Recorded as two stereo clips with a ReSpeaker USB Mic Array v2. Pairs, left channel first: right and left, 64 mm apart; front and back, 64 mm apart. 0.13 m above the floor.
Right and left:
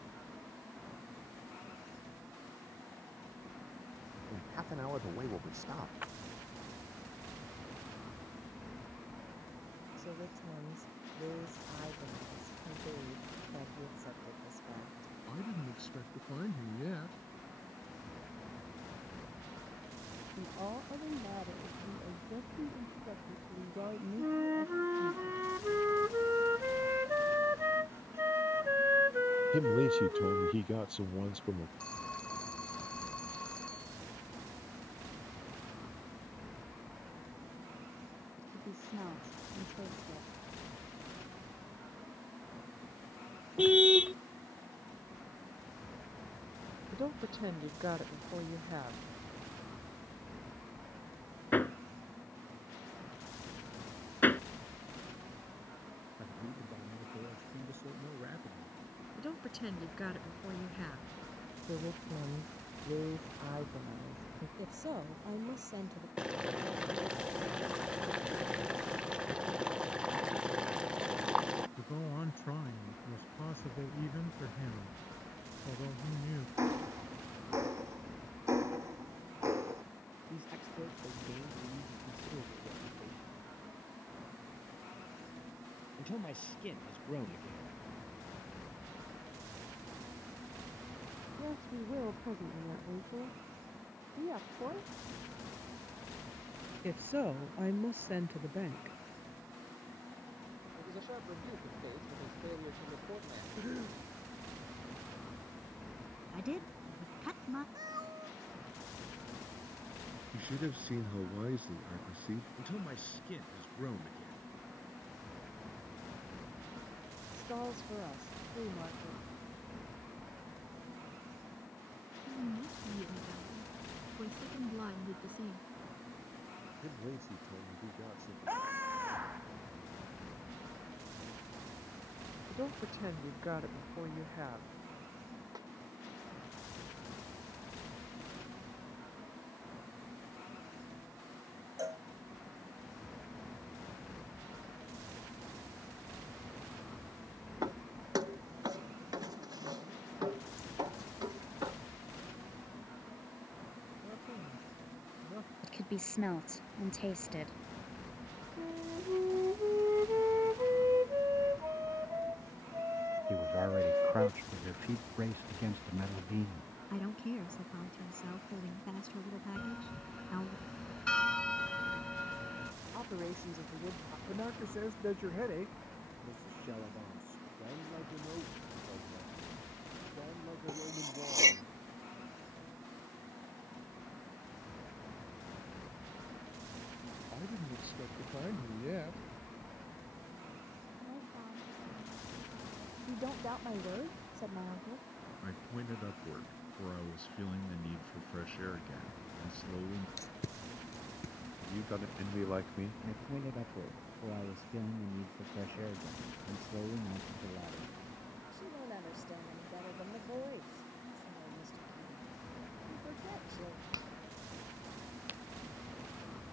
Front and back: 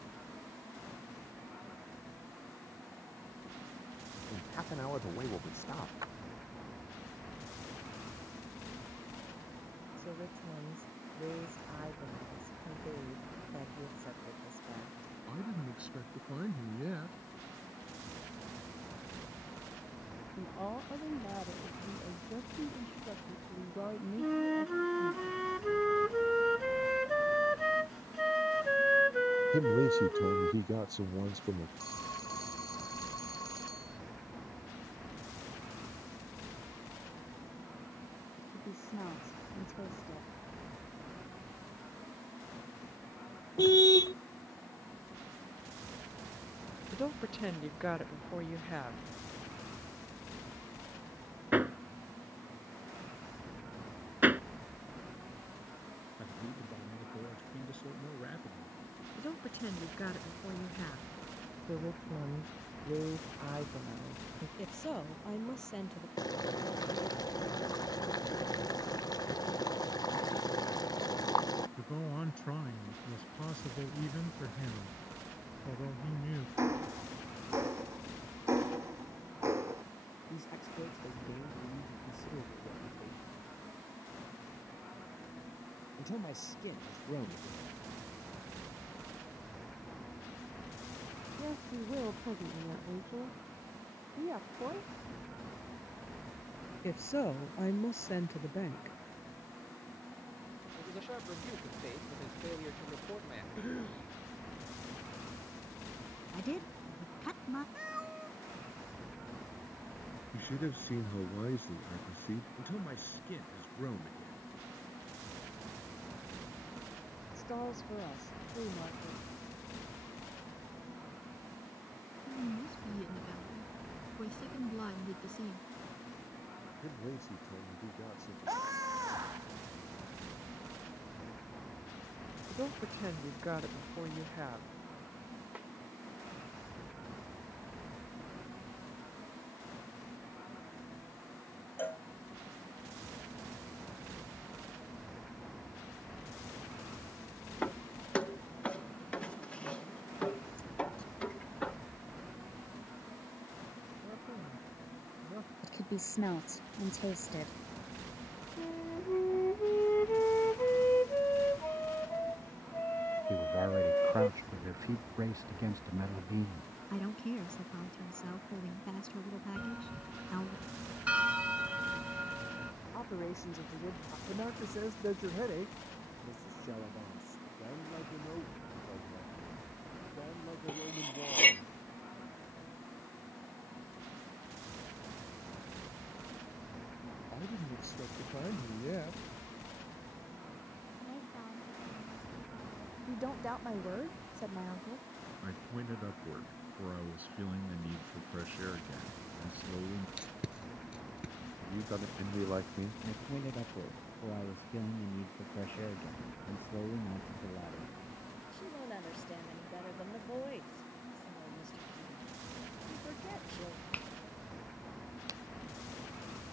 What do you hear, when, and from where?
4.3 s a man speaking: 50° left
6.0 s a clap: 155° left
10.0 s a woman speaking: 125° left
15.3 s a man speaking: 145° right
20.4 s a woman speaking: 85° left
24.2 s a flute: 100° left
29.5 s a man speaking: 170° left
31.8 s a phone ringing: 15° right
38.4 s a woman speaking: 45° left
43.6 s a car horn: 15° left
46.9 s a woman speaking: 90° left
51.5 s hammering: 135° right
56.2 s a man speaking: 65° left
59.2 s a woman speaking: 5° left
61.6 s a woman speaking: 120° left
64.6 s a woman speaking: 80° left
66.2 s boiling: 15° left
71.8 s a man speaking: 65° right
76.6 s ticking: 135° left
80.3 s a man speaking: 20° left
86.0 s a man speaking: 20° right
91.4 s a woman speaking: 130° left
96.8 s a woman speaking: 35° left
100.8 s a man speaking: 90° left
103.5 s a cough: 60° left
106.2 s a woman speaking: 45° left
107.8 s a cat meowing: 105° left
110.3 s a man speaking: 35° left
112.6 s a man speaking: 30° right
117.3 s a woman speaking: 15° left
122.3 s a woman speaking: 55° left
126.8 s a man speaking: 40° left
128.5 s a scream: 150° left
132.5 s a woman speaking: 130° left
135.6 s a snare drum: 110° left
141.8 s a cowbell: 60° left
147.6 s footsteps: 70° left; by 151.8 s 75° left
154.0 s a man speaking: 140° left
155.6 s a woman speaking: 15° right
158.6 s a flute: 55° left
163.3 s a man speaking: 145° left
166.9 s a woman speaking: 50° right
169.6 s a bell: 145° right
172.9 s a woman speaking: 40° left
174.3 s a man speaking: 145° left
177.6 s a man speaking: 60° left
180.7 s cutlery clinking: 60° left
187.3 s a man speaking: 25° left
191.0 s a woman speaking: 70° left
193.1 s a woman speaking: 100° left
195.4 s a man speaking: 145° right
200.2 s tape being pulled: 110° right
201.6 s a man speaking: 155° left
203.0 s a man speaking: 50° left
208.5 s a woman speaking: 75° left
213.9 s a finger snap: 65° left
215.3 s a finger snap: 150° left